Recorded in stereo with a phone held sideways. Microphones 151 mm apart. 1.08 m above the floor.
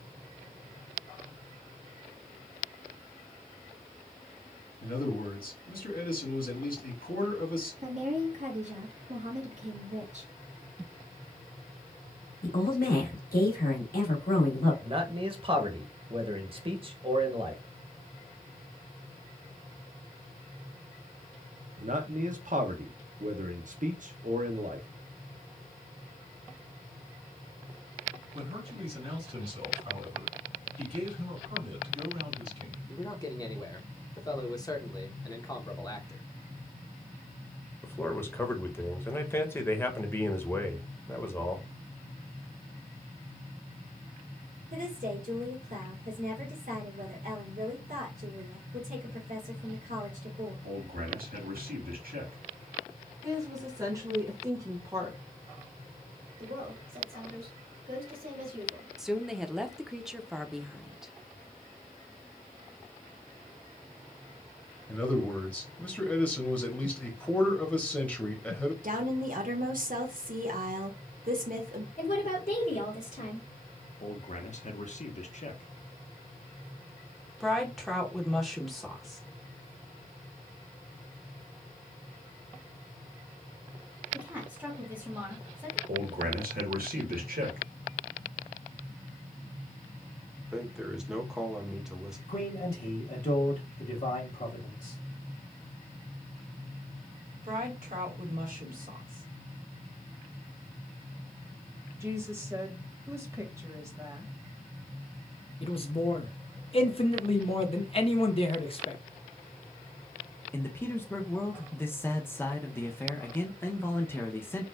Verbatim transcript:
In other words, Mister Edison was at least a quarter of a... By marrying Khadija, Muhammad became rich. The old man gave her an ever-growing look. Monotony is poverty, whether in speech or in life. Monotony is poverty, whether in speech or in life. When Hercules announced himself, however, he gave him a permit to go around his kingdom. We're not getting anywhere. The fellow was certainly an incomparable actor. The floor was covered with things, and I fancied they happened to be in his way. That was all. To this day, Julia Cloud has never decided whether Ellen really thought Julia would take a professor from the college to board. Old Grant had received his check. His was essentially a thinking part. Whoa, said Saunders. Goes the same as usual. Soon they had left the creature far behind. In other words, Mister Edison was at least a quarter of a century ahead of... Down in the uttermost South Sea Isle, this myth... And what about Davy all this time? Old Grant had received his check. Fried trout with mushroom sauce. The cat struck with this remark. Old Grant had received his check. I think there is no call on me to listen. Queen and he adored the divine providence. Fried trout with mushroom sauce. Jesus said, "Whose picture is that?" It was more, infinitely more than anyone dared expect. In the Petersburg world, this sad side of the affair again involuntarily sent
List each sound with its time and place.
4.8 s a man speaking: 75° left (ahead or behind), 2 m
7.8 s a woman speaking: 50° right (ahead or behind), 1.1 m
12.4 s a woman speaking: 75° left (ahead or behind), 1.6 m
14.8 s a man speaking: 35° right (ahead or behind), 0.8 m
21.8 s a man speaking: 55° right (ahead or behind), 0.6 m
28.3 s a man speaking: 45° right (ahead or behind), 2 m
32.9 s a man speaking: 25° left (ahead or behind), 0.8 m
37.8 s a man speaking: 15° left (ahead or behind), 0.8 m
44.7 s a woman speaking: 70° right (ahead or behind), 1.4 m
50.6 s a man speaking: 75° right (ahead or behind), 1.8 m
53.2 s a woman speaking: 20° right (ahead or behind), 1.1 m
56.4 s a woman speaking: 75° right (ahead or behind), 2 m
59.0 s a woman speaking: centre (ahead or behind), 0.5 m
64.9 s a man speaking: 10° left (ahead or behind), 1.0 m
68.8 s a woman speaking: 65° right (ahead or behind), 1.1 m
72.0 s a woman speaking: 55° left (ahead or behind), 1.4 m
74.0 s a man speaking: 50° left (ahead or behind), 0.9 m
77.4 s a woman speaking: centre (ahead or behind), 0.9 m
84.1 s a woman speaking: 20° right (ahead or behind), 1.4 m
85.9 s a man speaking: 75° right (ahead or behind), 1.3 m
90.5 s a man speaking: 5° right (ahead or behind), 0.8 m
92.3 s a man speaking: 60° left (ahead or behind), 1.4 m
97.4 s a woman speaking: 70° right (ahead or behind), 1.7 m
102.0 s a woman speaking: 20° right (ahead or behind), 1.2 m
105.6 s a man speaking: 40° left (ahead or behind), 0.8 m
110.5 s a man speaking: 15° left (ahead or behind), 0.6 m